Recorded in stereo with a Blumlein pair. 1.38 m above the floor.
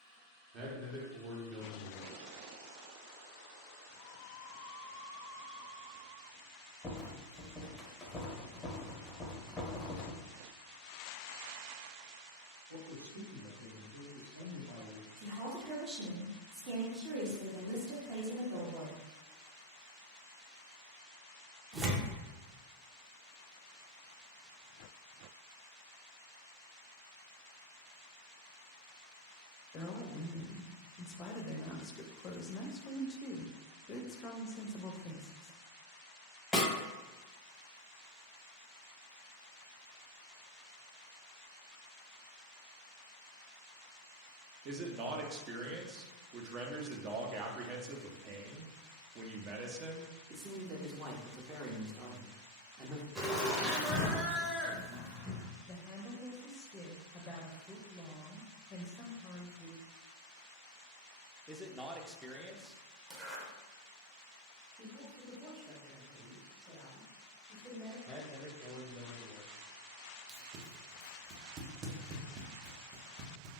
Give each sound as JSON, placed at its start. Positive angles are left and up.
{"t": 0.5, "sound": "a man speaking", "azimuth_deg": -35, "distance_m": 1.1}
{"t": 6.8, "sound": "a rattle", "azimuth_deg": 5, "distance_m": 0.7}
{"t": 12.7, "sound": "a man speaking", "azimuth_deg": -65, "distance_m": 0.9}
{"t": 15.2, "sound": "a woman speaking", "azimuth_deg": -40, "distance_m": 1.1}
{"t": 21.7, "sound": "tearing paper", "azimuth_deg": -20, "distance_m": 0.8}
{"t": 29.7, "sound": "a woman speaking", "azimuth_deg": 25, "distance_m": 0.6}
{"t": 36.5, "sound": "a snare drum", "azimuth_deg": 5, "distance_m": 0.9}
{"t": 44.6, "sound": "a man speaking", "azimuth_deg": -35, "distance_m": 0.6}
{"t": 50.3, "sound": "a man speaking", "azimuth_deg": -25, "distance_m": 0.8}
{"t": 53.1, "sound": "laughter", "azimuth_deg": -10, "distance_m": 1.0}
{"t": 55.6, "sound": "a woman speaking", "azimuth_deg": 20, "distance_m": 0.6}
{"t": 61.5, "sound": "a man speaking", "azimuth_deg": -10, "distance_m": 0.6}
{"t": 63.1, "sound": "a zipper", "azimuth_deg": -20, "distance_m": 1.0}
{"t": 64.8, "sound": "a woman speaking", "azimuth_deg": -15, "distance_m": 1.2}
{"t": 68.1, "sound": "a man speaking", "azimuth_deg": -10, "distance_m": 1.1}
{"t": 70.3, "sound": "tape being pulled", "azimuth_deg": -30, "distance_m": 0.6}